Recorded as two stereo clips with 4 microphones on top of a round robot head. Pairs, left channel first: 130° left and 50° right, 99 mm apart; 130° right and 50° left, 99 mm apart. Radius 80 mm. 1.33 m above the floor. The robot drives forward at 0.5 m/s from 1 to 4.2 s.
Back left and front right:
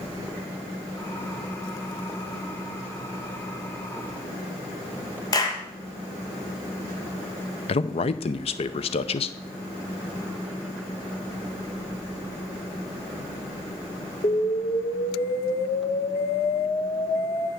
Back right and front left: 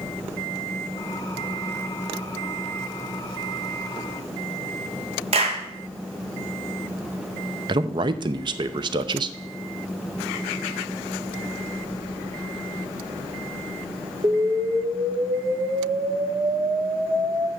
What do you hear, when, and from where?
5.3 s a clap: 75° left, 1.6 m
7.7 s a man speaking: 100° left, 0.5 m
14.2 s an explosion: 105° left, 1.0 m